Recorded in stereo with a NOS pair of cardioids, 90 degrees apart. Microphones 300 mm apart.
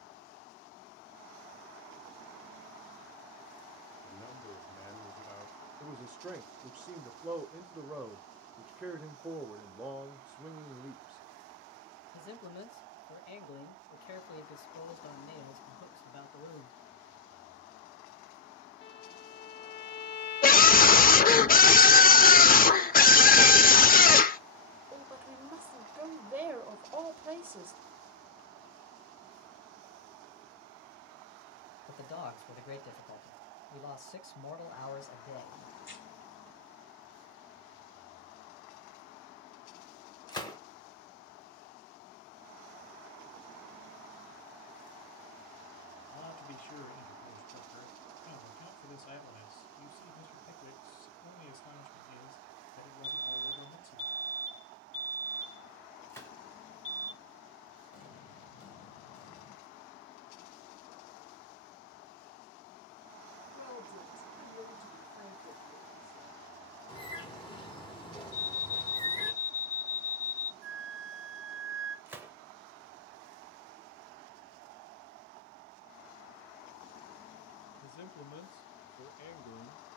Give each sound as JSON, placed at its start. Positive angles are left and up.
{"t": 4.0, "sound": "a man speaking", "azimuth_deg": 10, "distance_m": 1.3}
{"t": 5.8, "sound": "a man speaking", "azimuth_deg": -5, "distance_m": 0.5}
{"t": 12.1, "sound": "a man speaking", "azimuth_deg": 65, "distance_m": 0.8}
{"t": 18.8, "sound": "a violin", "azimuth_deg": 35, "distance_m": 0.5}
{"t": 20.4, "sound": "a scream", "azimuth_deg": 30, "distance_m": 0.5}
{"t": 24.9, "sound": "a woman speaking", "azimuth_deg": -5, "distance_m": 0.8}
{"t": 31.9, "sound": "a man speaking", "azimuth_deg": 60, "distance_m": 1.0}
{"t": 35.8, "sound": "tearing paper", "azimuth_deg": 40, "distance_m": 1.6}
{"t": 40.3, "sound": "a gunshot", "azimuth_deg": 15, "distance_m": 0.9}
{"t": 46.1, "sound": "a man speaking", "azimuth_deg": 30, "distance_m": 1.4}
{"t": 53.0, "sound": "a fire alarm", "azimuth_deg": 70, "distance_m": 1.5}
{"t": 56.1, "sound": "a gunshot", "azimuth_deg": 5, "distance_m": 1.2}
{"t": 57.9, "sound": "an explosion", "azimuth_deg": 25, "distance_m": 1.0}
{"t": 63.5, "sound": "a woman speaking", "azimuth_deg": 60, "distance_m": 1.4}
{"t": 66.9, "sound": "a bird", "azimuth_deg": 15, "distance_m": 1.4}
{"t": 68.3, "sound": "an alarm", "azimuth_deg": 65, "distance_m": 2.0}
{"t": 70.6, "sound": "a flute", "azimuth_deg": -45, "distance_m": 0.7}
{"t": 72.1, "sound": "a gunshot", "azimuth_deg": -5, "distance_m": 0.7}
{"t": 77.8, "sound": "a man speaking", "azimuth_deg": 65, "distance_m": 0.6}